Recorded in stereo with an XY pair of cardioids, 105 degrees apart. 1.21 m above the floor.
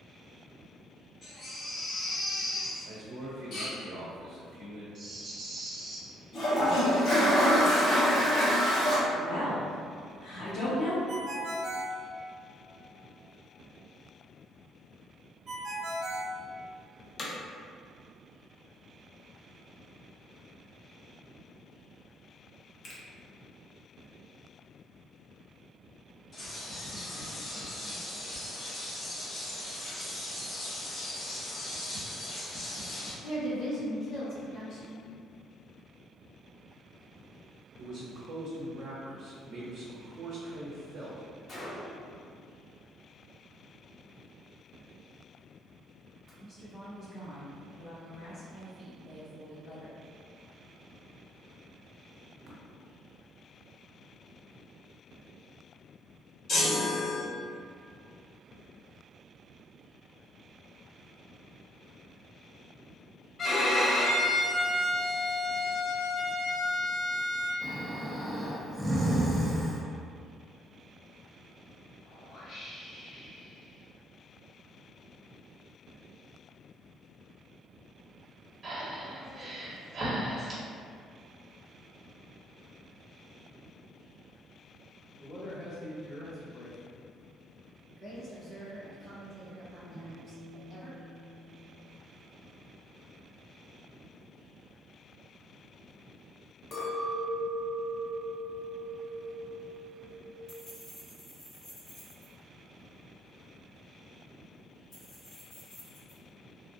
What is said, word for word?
Their division kills production. It was enclosed in wrappers made of some coarse kind of felt. Mister Vaughn was gone, but on the grass at my feet lay a folded letter. Greatest observer and commentator upon manners ever.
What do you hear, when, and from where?
1.2 s a baby crying: 60° left, 1.5 m
2.9 s a man speaking: 65° right, 0.8 m
5.0 s a rattle: 50° right, 0.8 m
6.3 s a toilet flushing: 50° left, 1.8 m
9.1 s a woman speaking: 60° left, 1.2 m
11.1 s a ringtone: 45° right, 0.5 m
17.2 s hammering: 35° left, 0.7 m
22.8 s a finger snap: 55° left, 0.9 m
26.3 s a bird: 40° left, 1.4 m
33.2 s a woman speaking: 50° left, 1.5 m
37.8 s a man speaking: 65° right, 0.7 m
41.5 s a gunshot: 45° left, 1.0 m
46.4 s a woman speaking: 35° left, 1.3 m
52.5 s tapping: 55° right, 1.1 m
56.5 s a chime: 65° left, 1.9 m
63.4 s a violin: 40° left, 0.9 m
67.6 s snoring: 20° right, 0.9 m
72.0 s a whoosh: 45° left, 1.8 m
78.6 s breathing: 45° right, 1.1 m
85.2 s a man speaking: 50° left, 1.0 m
87.9 s a woman speaking: 40° left, 1.4 m
89.9 s a guitar: 30° right, 0.9 m
96.7 s a clink: 40° left, 0.8 m
100.5 s keys jangling: 70° left, 1.8 m